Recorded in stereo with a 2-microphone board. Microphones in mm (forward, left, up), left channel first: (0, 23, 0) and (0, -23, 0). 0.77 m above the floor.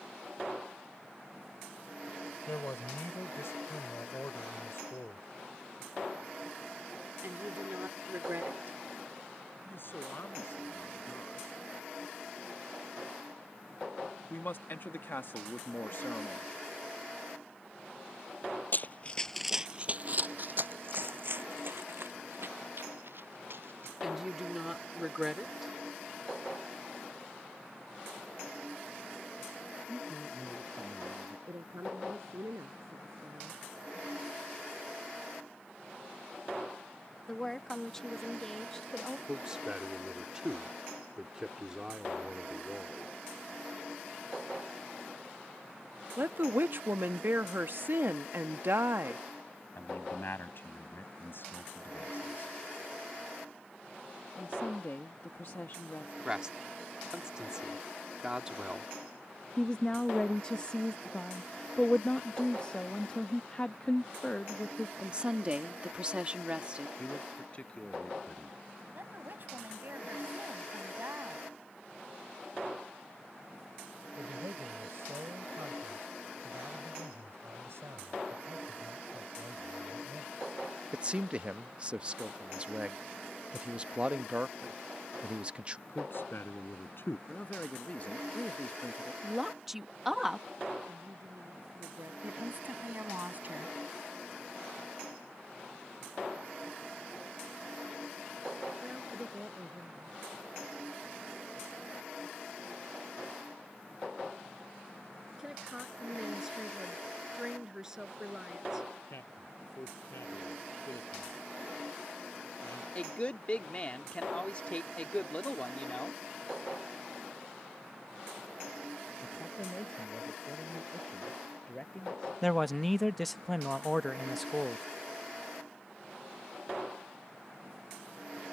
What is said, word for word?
There was neither discipline nor order in the school. And you do not regret it? You're so honest. We must enter the castle with more ceremony. And you do not regret it? It'll come to him soon enough, The work on which he was engaged could open. Hope spatted a little too, but kept his eye on one of the walls. Let the witch woman bear her sin and die. I leave the matter to your wit and skillful devices. And someday the procession rests. Rest. Constancy. God's will. He was now ready to seize the vine, but would not do so until he had conferred with his... And Sunday the procession rested. He looked particularly pretty. Let the witch woman bear her sin and die. The behavior was so confident that out of the vision from the sound, the head did not quite right. It seemed to him, so skillful was Reg, that he was plotting darkly. That he was controlling. Spatted a little too. For no very good reason. Three of these principles locked you up. It instantly aroused her. Can a cock administrator have drained her self-reliance? A good big man can always take a good little one, you know. The proclamation was accordingly issued, directing its... There was neither discipline nor order in the schools.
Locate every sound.
2.5 s a man speaking: 75° left (ahead or behind)
7.2 s a woman speaking: 55° right (ahead or behind)
9.7 s a man speaking: 55° left (ahead or behind)
14.3 s a man speaking: 55° left (ahead or behind)
18.7 s running footsteps: 50° left (ahead or behind); by 23.9 s 60° right (ahead or behind)
24.0 s a woman speaking: 10° right (ahead or behind)
29.9 s a man speaking: 15° left (ahead or behind)
31.5 s a woman speaking: 75° right (ahead or behind)
37.3 s a woman speaking: 10° left (ahead or behind)
39.3 s a man speaking: 20° right (ahead or behind)
46.2 s a woman speaking: 55° right (ahead or behind)
49.8 s a man speaking: 55° left (ahead or behind)
54.4 s a woman speaking: 55° left (ahead or behind)
56.2 s a man speaking: 20° right (ahead or behind)
59.6 s a woman speaking: 20° left (ahead or behind)
65.0 s a woman speaking: 25° right (ahead or behind)
67.0 s a man speaking: 30° left (ahead or behind)
68.9 s a woman speaking: 50° right (ahead or behind)
74.2 s a man speaking: 80° right
80.9 s a man speaking: 30° right (ahead or behind)
85.9 s a man speaking: 60° left (ahead or behind)
87.3 s a man speaking: 30° left (ahead or behind)
89.2 s a woman speaking: 10° right (ahead or behind)
90.9 s a woman speaking: 70° right (ahead or behind)
92.2 s a woman speaking: 45° right (ahead or behind)
98.8 s a woman speaking: 20° right (ahead or behind)
105.4 s a woman speaking: 15° right (ahead or behind)
109.1 s a man speaking: 80° left
113.0 s a woman speaking: 30° left (ahead or behind)
119.2 s a man speaking: 20° left (ahead or behind)
122.4 s a man speaking: centre (ahead or behind)